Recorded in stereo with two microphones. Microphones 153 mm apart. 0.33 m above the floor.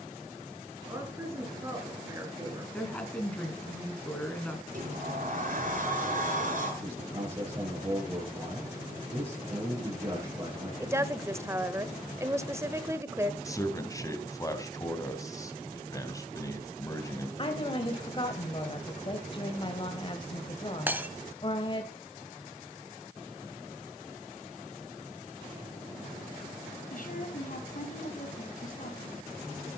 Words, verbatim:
Our prison is probably fair favor. There had been drinking disorder enough cases. The process on the whole worldwide. This will be judged by it does exist, however, and was specifically declared. Serpent shape flashed toward us, vanished beneath, merging in. Either I had forgotten Lord Eccleston during my long absence abroad, or I had.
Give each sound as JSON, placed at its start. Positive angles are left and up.
{"t": 0.9, "sound": "a woman speaking", "side_deg": -20, "distance_m": 5.5}
{"t": 2.7, "sound": "a woman speaking", "side_deg": 10, "distance_m": 4.0}
{"t": 4.7, "sound": "a sliding door", "side_deg": -60, "distance_m": 5.5}
{"t": 6.8, "sound": "a man speaking", "side_deg": -30, "distance_m": 7.5}
{"t": 10.8, "sound": "a woman speaking", "side_deg": -20, "distance_m": 1.0}
{"t": 13.4, "sound": "a man speaking", "side_deg": 20, "distance_m": 2.5}
{"t": 17.4, "sound": "a woman speaking", "side_deg": 35, "distance_m": 1.7}
{"t": 20.9, "sound": "breaking glass", "side_deg": -10, "distance_m": 1.8}
{"t": 26.9, "sound": "a woman speaking", "side_deg": 60, "distance_m": 2.5}